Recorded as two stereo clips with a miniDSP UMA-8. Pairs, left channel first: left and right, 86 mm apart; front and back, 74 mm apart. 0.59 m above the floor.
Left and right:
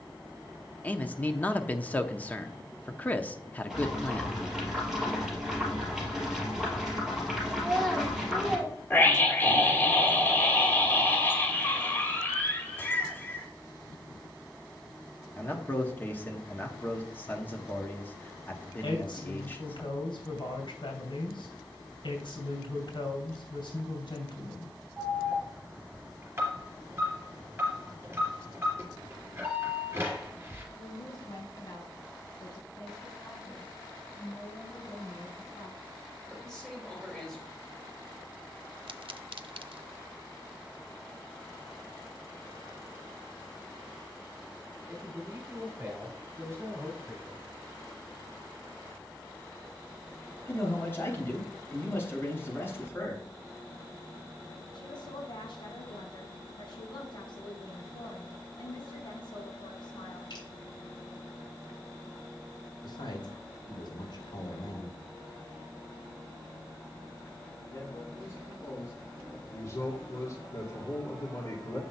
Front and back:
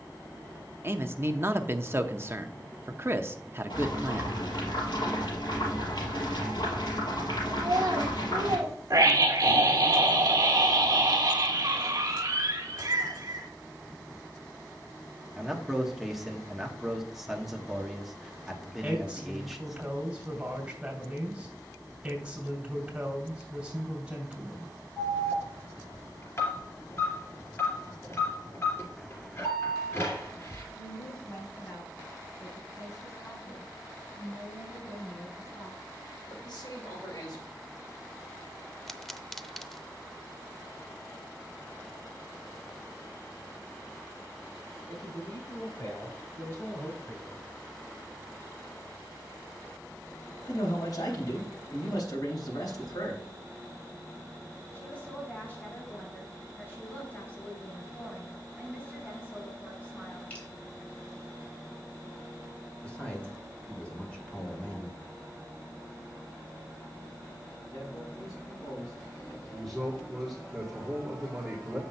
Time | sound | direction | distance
0.8 | a man speaking | 150° left | 0.7 m
3.7 | boiling | 5° right | 3.5 m
7.6 | a child speaking | straight behind | 1.4 m
8.9 | a scream | 150° left | 1.4 m
15.4 | a man speaking | 100° left | 1.1 m
18.8 | a woman speaking | 105° left | 2.5 m
25.0 | an alarm | 35° right | 3 m
30.8 | a woman speaking | 45° left | 4 m
36.3 | a man speaking | 10° left | 3 m
38.9 | a pop | 85° right | 0.6 m
44.9 | a man speaking | 40° right | 1.8 m
50.5 | a man speaking | 30° left | 3.5 m
54.7 | a woman speaking | 65° left | 4.5 m
60.3 | dripping | 70° left | 3.5 m
62.8 | a man speaking | 75° left | 2.5 m
67.7 | a man speaking | 30° left | 5 m
69.5 | a man speaking | 95° left | 1.5 m